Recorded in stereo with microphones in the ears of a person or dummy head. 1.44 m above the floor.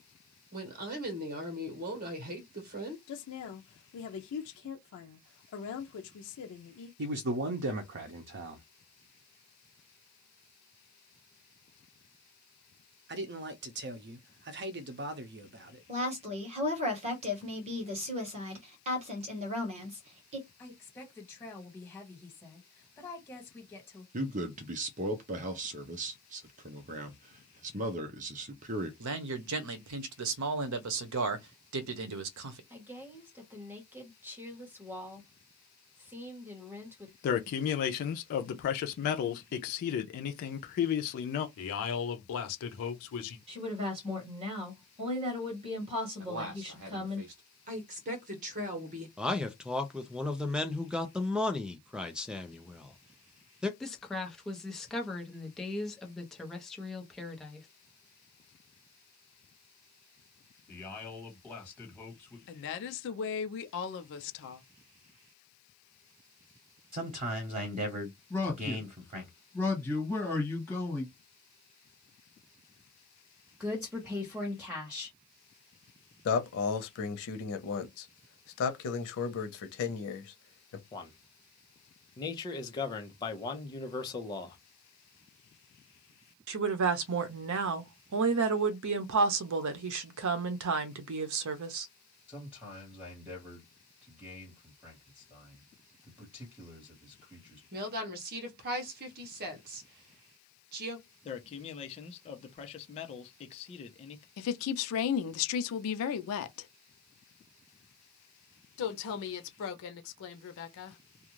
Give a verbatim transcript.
When I'm in the Army, won't I hate the friend? Just now, we have a huge campfire, around which we sit in the evening. He was the one Democrat in town. I didn't like to tell you. I've hated to bother you about it. Lastly, however effective may be the suicide, absent in the romance, it... I expect the trail will be heavy, he said, but I guess we'd get to... Too good to be spoilt by house service, said Colonel Graham. His mother is a superior... Lanyard gently pinched the small end of a cigar, dipped it into his coffee. I gazed at the naked, cheerless wall, seamed and rent with... Their accumulations of the precious metals exceeded anything previously known. The Isle of Blasted Hopes was... She would have asked Morton now, only that it would be impossible that he should come and... I expect the trail will be... I have talked with one of the men who got the money, cried Samuel. There... This craft was discovered in the days of the terrestrial paradise. The Isle of Blasted Hopes was... And that is the way we all of us talk. Sometimes I endeavored Roger, to gain from Frank. Roger, where are you going? Goods were paid for in cash. Stop all spring shooting at once. Stop killing shorebirds for ten years. One. Nature is governed by one universal law. She would have asked Morton now, only that it would be impossible that he should come in time to be of service. Sometimes I endeavored to gain from Frankenstein the particulars of his creatures. Mailed on receipt of price fifty cents. Geo... Their accumulations of the precious metals exceeded anything. If it keeps raining, the streets will be very wet. Don't tell me it's broken, exclaimed Rebecca.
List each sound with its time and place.
0.5 s a woman speaking: 50° right (ahead or behind), 1.3 m
3.1 s a woman speaking: 70° left (ahead or behind), 0.5 m
7.0 s a man speaking: 55° right (ahead or behind), 0.5 m
13.1 s a man speaking: 45° right (ahead or behind), 0.6 m
15.9 s a woman speaking: 35° right (ahead or behind), 1.2 m
20.6 s a woman speaking: 10° left (ahead or behind), 1.6 m
24.1 s a man speaking: 40° right (ahead or behind), 0.6 m
29.0 s a man speaking: 75° right (ahead or behind), 0.7 m
32.7 s a woman speaking: 15° right (ahead or behind), 1.2 m
37.2 s a man speaking: 50° left (ahead or behind), 0.6 m
41.6 s a man speaking: 80° left, 0.9 m
43.5 s a woman speaking: 30° right (ahead or behind), 1.3 m
46.2 s a man speaking: 65° right (ahead or behind), 0.7 m
47.7 s a woman speaking: 45° right (ahead or behind), 1.2 m
49.2 s a man speaking: 5° right (ahead or behind), 0.5 m
53.8 s a woman speaking: centre (ahead or behind), 0.9 m
60.7 s a man speaking: 10° left (ahead or behind), 1.6 m
62.5 s a woman speaking: 60° left (ahead or behind), 0.6 m
66.9 s a man speaking: 35° right (ahead or behind), 0.8 m
68.3 s a man speaking: 10° left (ahead or behind), 1.7 m
73.6 s a woman speaking: 5° right (ahead or behind), 1.0 m
76.2 s a man speaking: 70° left (ahead or behind), 0.8 m
80.9 s a man speaking: 25° left (ahead or behind), 0.8 m
86.5 s a woman speaking: 70° right (ahead or behind), 0.6 m
92.3 s a man speaking: 10° right (ahead or behind), 1.4 m
97.7 s a woman speaking: 55° right (ahead or behind), 0.9 m
101.2 s a man speaking: 35° left (ahead or behind), 0.8 m
104.4 s a woman speaking: 80° left, 0.6 m
108.8 s a woman speaking: 75° left (ahead or behind), 0.8 m